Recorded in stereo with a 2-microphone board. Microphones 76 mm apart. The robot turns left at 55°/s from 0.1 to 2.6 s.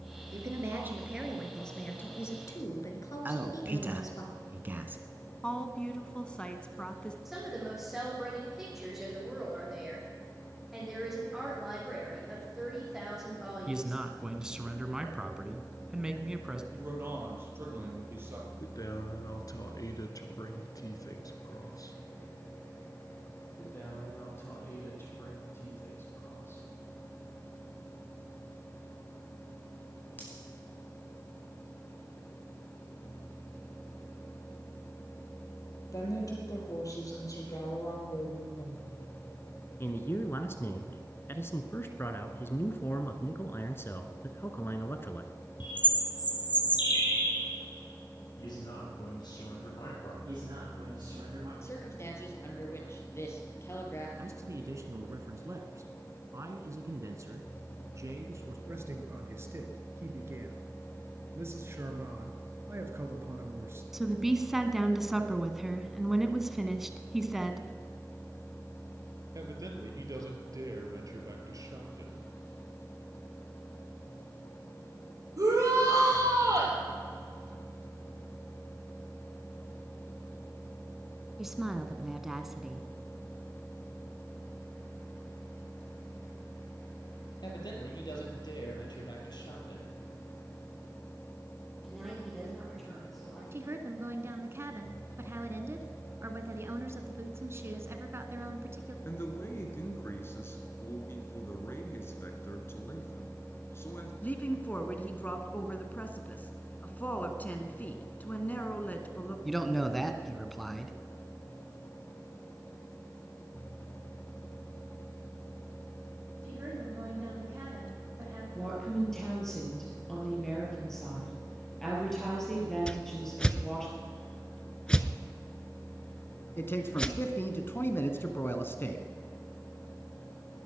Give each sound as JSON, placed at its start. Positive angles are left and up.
{"t": 0.3, "sound": "a woman speaking", "azimuth_deg": -115, "distance_m": 3.0}
{"t": 3.2, "sound": "a man speaking", "side_deg": -25, "distance_m": 1.4}
{"t": 5.4, "sound": "a woman speaking", "side_deg": 15, "distance_m": 1.1}
{"t": 7.2, "sound": "a woman speaking", "side_deg": -5, "distance_m": 7.0}
{"t": 13.7, "sound": "a man speaking", "side_deg": -10, "distance_m": 1.2}
{"t": 16.7, "sound": "a man speaking", "side_deg": -30, "distance_m": 3.5}
{"t": 18.6, "sound": "a man speaking", "side_deg": 50, "distance_m": 1.7}
{"t": 23.6, "sound": "a man speaking", "side_deg": 35, "distance_m": 5.5}
{"t": 30.2, "sound": "a dropped coin", "side_deg": 25, "distance_m": 6.0}
{"t": 35.9, "sound": "a woman speaking", "side_deg": 50, "distance_m": 5.0}
{"t": 39.8, "sound": "a man speaking", "side_deg": 30, "distance_m": 1.4}
{"t": 45.6, "sound": "a bird", "side_deg": 80, "distance_m": 2.0}
{"t": 48.4, "sound": "a man speaking", "side_deg": 70, "distance_m": 5.5}
{"t": 50.2, "sound": "a man speaking", "side_deg": -80, "distance_m": 6.0}
{"t": 51.6, "sound": "a man speaking", "side_deg": 35, "distance_m": 3.0}
{"t": 54.2, "sound": "a man speaking", "side_deg": -45, "distance_m": 1.5}
{"t": 58.7, "sound": "a man speaking", "side_deg": -35, "distance_m": 2.0}
{"t": 63.9, "sound": "a woman speaking", "side_deg": -5, "distance_m": 1.1}
{"t": 69.3, "sound": "a man speaking", "side_deg": -50, "distance_m": 2.5}
{"t": 75.4, "sound": "a shout", "side_deg": -50, "distance_m": 5.5}
{"t": 81.4, "sound": "a woman speaking", "side_deg": -5, "distance_m": 1.2}
{"t": 87.4, "sound": "a man speaking", "side_deg": 70, "distance_m": 4.0}
{"t": 91.8, "sound": "a woman speaking", "side_deg": 0, "distance_m": 4.5}
{"t": 93.5, "sound": "a woman speaking", "side_deg": -35, "distance_m": 1.4}
{"t": 99.0, "sound": "a man speaking", "side_deg": 35, "distance_m": 2.0}
{"t": 104.2, "sound": "a woman speaking", "side_deg": 20, "distance_m": 1.6}
{"t": 109.5, "sound": "a man speaking", "side_deg": 0, "distance_m": 1.1}
{"t": 116.4, "sound": "a woman speaking", "side_deg": -35, "distance_m": 7.5}
{"t": 118.5, "sound": "a woman speaking", "side_deg": 5, "distance_m": 4.0}
{"t": 122.9, "sound": "a whoosh", "side_deg": 10, "distance_m": 0.7}
{"t": 126.6, "sound": "a man speaking", "side_deg": 30, "distance_m": 1.3}